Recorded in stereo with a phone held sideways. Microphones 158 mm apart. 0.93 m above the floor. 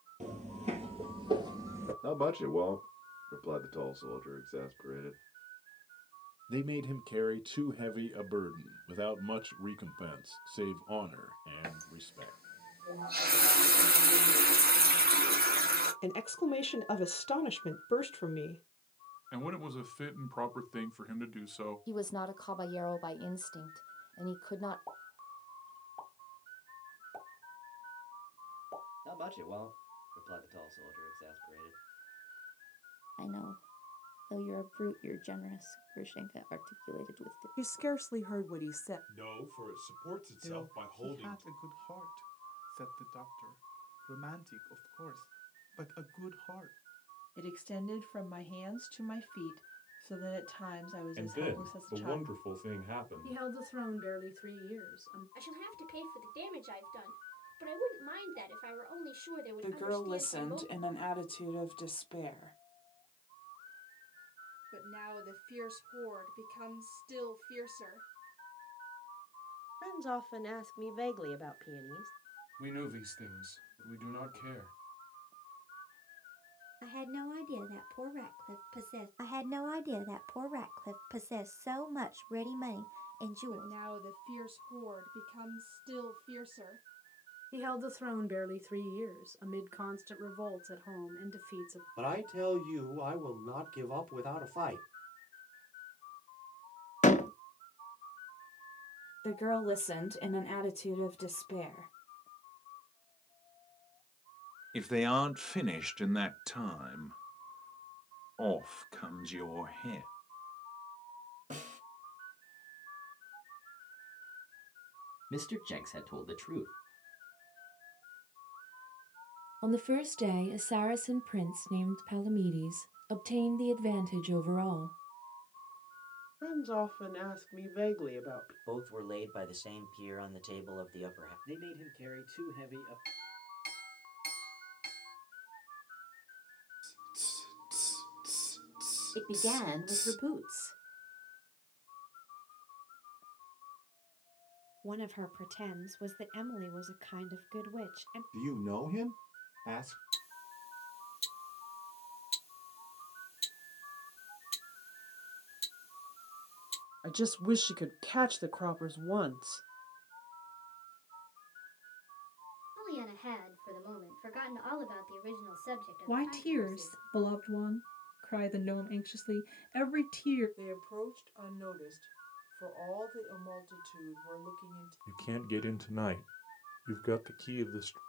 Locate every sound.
0.2 s footsteps: 50° right (ahead or behind), 1.4 m; by 1.9 s 15° right (ahead or behind), 1.0 m
2.0 s a man speaking: 15° right (ahead or behind), 1.2 m
6.5 s a man speaking: 30° right (ahead or behind), 0.7 m
11.6 s a running tap: 75° right (ahead or behind), 0.9 m
16.0 s a woman speaking: 40° left (ahead or behind), 0.8 m
19.3 s a man speaking: centre (ahead or behind), 1.0 m
21.9 s a woman speaking: 25° left (ahead or behind), 0.6 m
24.9 s a pop: 10° right (ahead or behind), 1.6 m
29.1 s a man speaking: 50° right (ahead or behind), 1.4 m
33.2 s a woman speaking: 50° left (ahead or behind), 0.5 m
37.6 s a woman speaking: 15° left (ahead or behind), 0.6 m
39.1 s a man speaking: 50° right (ahead or behind), 2 m
40.4 s a man speaking: 5° left (ahead or behind), 1.1 m
47.4 s a woman speaking: 10° left (ahead or behind), 1.3 m
51.2 s a man speaking: 60° right (ahead or behind), 1.6 m
53.2 s a woman speaking: 25° right (ahead or behind), 2 m
55.4 s a woman speaking: 75° right (ahead or behind), 2 m
59.6 s a woman speaking: 35° left (ahead or behind), 1.2 m
64.7 s a woman speaking: 80° right, 1.6 m
69.8 s a woman speaking: 5° left (ahead or behind), 1.0 m
72.6 s a man speaking: 65° right (ahead or behind), 2.5 m
76.8 s a woman speaking: 70° right (ahead or behind), 1.7 m
79.2 s a woman speaking: 15° right (ahead or behind), 0.6 m
83.5 s a woman speaking: 35° right (ahead or behind), 0.8 m
87.5 s a woman speaking: 15° right (ahead or behind), 1.0 m
92.0 s a man speaking: 60° right (ahead or behind), 2.5 m
97.0 s a door slam: 50° left (ahead or behind), 0.7 m
99.2 s a woman speaking: 40° left (ahead or behind), 1.0 m
104.7 s a man speaking: 5° right (ahead or behind), 0.8 m
111.5 s a snare drum: 50° right (ahead or behind), 1.2 m
115.3 s a man speaking: centre (ahead or behind), 1.2 m
119.6 s a woman speaking: 60° right (ahead or behind), 0.9 m
126.4 s a woman speaking: 5° left (ahead or behind), 1.7 m
128.7 s a man speaking: 30° right (ahead or behind), 1.4 m
131.4 s a man speaking: 70° right (ahead or behind), 2 m
133.1 s a clink: 75° right (ahead or behind), 2.5 m
136.8 s a hiss: 25° right (ahead or behind), 1.9 m
139.2 s a woman speaking: 15° right (ahead or behind), 1.5 m
144.8 s a woman speaking: 50° right (ahead or behind), 0.8 m
148.3 s a man speaking: 65° right (ahead or behind), 0.9 m
150.1 s ticking: 40° left (ahead or behind), 0.9 m
157.0 s a woman speaking: 25° right (ahead or behind), 0.6 m
162.8 s a woman speaking: 65° right (ahead or behind), 2.5 m
166.1 s a woman speaking: 70° left (ahead or behind), 1.0 m
170.6 s a woman speaking: 30° right (ahead or behind), 1.3 m
175.1 s a man speaking: 20° left (ahead or behind), 0.6 m